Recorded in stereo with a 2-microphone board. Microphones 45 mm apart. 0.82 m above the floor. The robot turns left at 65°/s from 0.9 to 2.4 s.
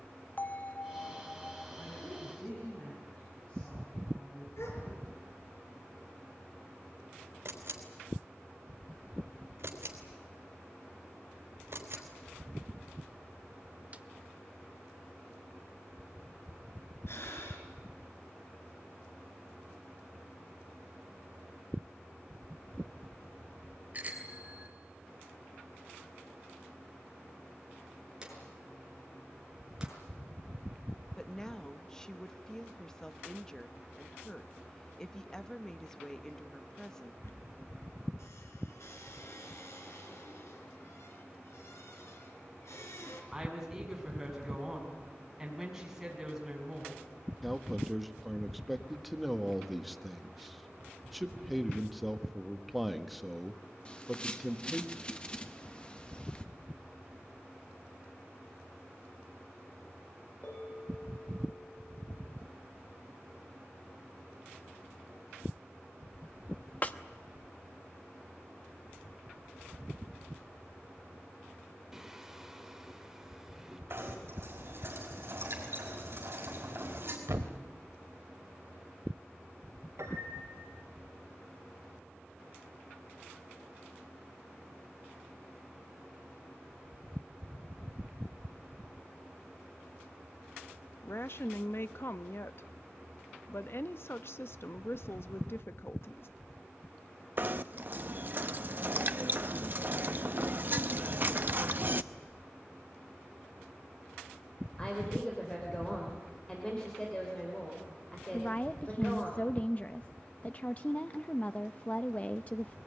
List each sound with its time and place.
0.4 s a bell: 65° left, 0.5 m; by 1.6 s 15° left, 0.5 m
1.8 s a woman speaking: 70° left, 7.5 m; by 5.1 s 30° left, 7.5 m
4.6 s a gasp: 75° left (ahead or behind), 7 m
7.5 s a camera shutter: 65° right (ahead or behind), 3.5 m
13.9 s a snare drum: 35° right (ahead or behind), 0.9 m
17.1 s breathing: 65° left (ahead or behind), 5.5 m
23.9 s a bicycle bell: 35° right (ahead or behind), 3 m
28.2 s a drawer: 15° right (ahead or behind), 7 m
31.2 s a woman speaking: 15° left (ahead or behind), 0.9 m
37.2 s a squeak: 80° left, 3.5 m
43.3 s a woman speaking: 10° right (ahead or behind), 6.5 m
47.4 s a man speaking: centre (ahead or behind), 1.2 m
53.9 s a bird: 20° left (ahead or behind), 1.2 m
60.4 s a bell: 45° left (ahead or behind), 9.5 m
66.8 s a snare drum: 35° left (ahead or behind), 0.9 m
71.9 s singing: 10° right (ahead or behind), 1.2 m
73.9 s knocking: 55° right (ahead or behind), 5 m
77.3 s a thud: 75° right (ahead or behind), 1.3 m
80.0 s a piano: 80° right, 4 m
91.0 s a woman speaking: 55° left (ahead or behind), 0.7 m
97.4 s knocking: 45° right (ahead or behind), 0.7 m
104.8 s a woman speaking: 20° left (ahead or behind), 3.5 m
108.3 s a woman speaking: 30° left (ahead or behind), 0.6 m